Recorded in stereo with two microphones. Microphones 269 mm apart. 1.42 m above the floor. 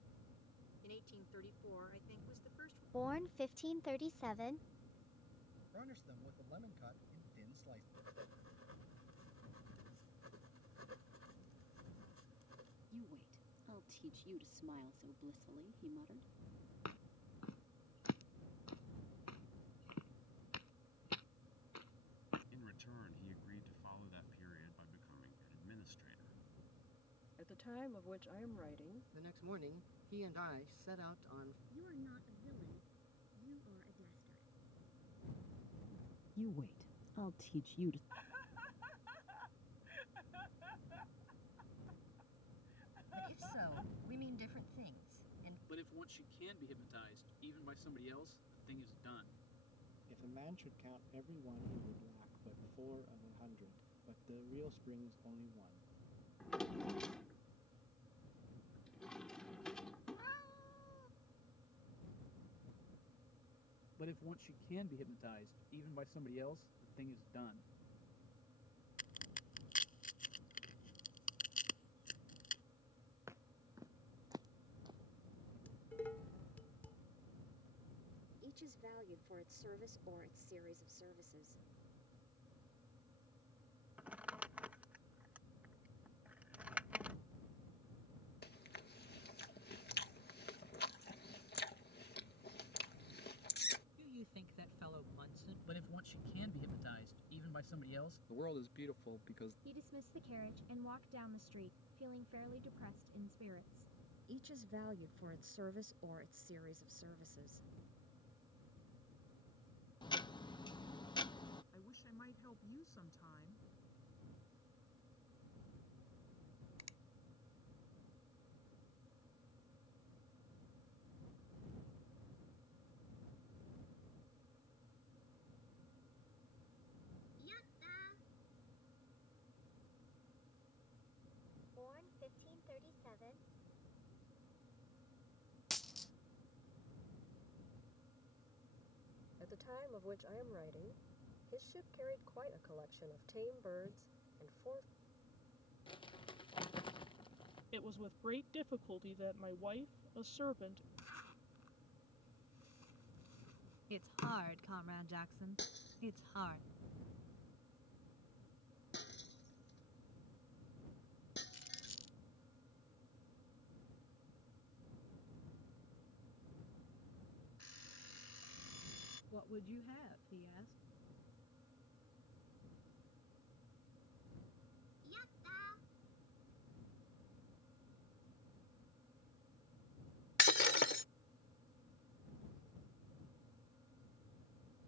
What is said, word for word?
in eighteen thirty-four, I think, was the first... Born fifteen thirty-seven. Garnish them with a lemon cut in thin slices. You wait. I'll teach you to smile so blissfully, he muttered. In return, he agreed to follow that period by becoming an administrator. At the time of which I am writing... The next morning, he and I set out on... You are not a villain. You are a dastard. You wait. I'll teach you to... But if so, we mean different things. And But if once you can be hypnotized, even by somebody else, the thing is done. If a man should count every one, he would lack but four of a hundred, but the real spring's only one. But if once you can be hypnotized, even by somebody else, the thing is done. Each is valued for its service or its series of services. You think that fellow Munson? But if once you can be hypnotized, even by somebody else... The world is beautiful because... He dismissed the carriage and walked down the street, feeling fairly depressed in spirits. Each is valued for its service or its series of services. I wish I might help you sometime. Born fifteen thirty-seven. At the time of which I am writing, his ship carried quite a collection of tame birds and four... It was with great difficulty that my wife, a servant... It's hard, Comrade Jackson. It's hard. What would you have? He asked. Yatta!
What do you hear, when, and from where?
0.8 s a woman speaking: 80° left
2.9 s a woman speaking: centre (ahead or behind)
5.7 s a man speaking: 40° right (ahead or behind)
7.9 s writing: 55° right (ahead or behind)
12.9 s a woman speaking: 30° right (ahead or behind)
16.9 s footsteps: 75° left (ahead or behind); by 22.5 s 70° left (ahead or behind)
22.5 s a man speaking: 60° left (ahead or behind)
27.4 s a woman speaking: 5° left (ahead or behind)
29.1 s a man speaking: 90° right
31.7 s a woman speaking: 45° right (ahead or behind)
36.4 s a woman speaking: 25° left (ahead or behind)
38.1 s laughter: 5° right (ahead or behind)
43.1 s a woman speaking: 90° right
45.7 s a man speaking: 60° left (ahead or behind)
50.1 s a man speaking: 25° right (ahead or behind)
56.4 s a drawer: 5° left (ahead or behind)
60.1 s a cat meowing: 15° left (ahead or behind)
64.0 s a man speaking: 30° left (ahead or behind)
69.0 s a crack: 30° left (ahead or behind)
73.3 s footsteps: 10° right (ahead or behind); by 75.0 s 15° right (ahead or behind)
75.7 s dishes clattering: 5° left (ahead or behind)
78.4 s a woman speaking: 40° right (ahead or behind)
84.0 s crumpling: 5° right (ahead or behind)
88.4 s chewing: 40° left (ahead or behind)
94.0 s a man speaking: 70° right (ahead or behind)
95.7 s a man speaking: 60° left (ahead or behind)
98.3 s a man speaking: 40° left (ahead or behind)
99.7 s a woman speaking: 65° right (ahead or behind)
104.3 s a woman speaking: 45° right (ahead or behind)
110.0 s ticking: 15° left (ahead or behind)
111.7 s a woman speaking: 10° left (ahead or behind)
116.8 s a finger snap: 75° right (ahead or behind)
127.4 s a woman speaking: 35° left (ahead or behind)
131.8 s a woman speaking: 5° left (ahead or behind)
135.7 s a dropped coin: centre (ahead or behind)
139.4 s a woman speaking: 10° right (ahead or behind)
143.8 s footsteps: 10° right (ahead or behind)
145.9 s crumpling: 20° left (ahead or behind)
147.7 s a woman speaking: 25° right (ahead or behind)
151.0 s a zipper: 70° left (ahead or behind)
153.9 s a woman speaking: 85° right
155.6 s breaking glass: 40° left (ahead or behind)
161.5 s crumpling: 65° left (ahead or behind)
167.6 s an alarm clock: 65° left (ahead or behind)
169.3 s a woman speaking: 70° left (ahead or behind)
175.0 s a woman speaking: 85° right
180.4 s breaking glass: 45° left (ahead or behind)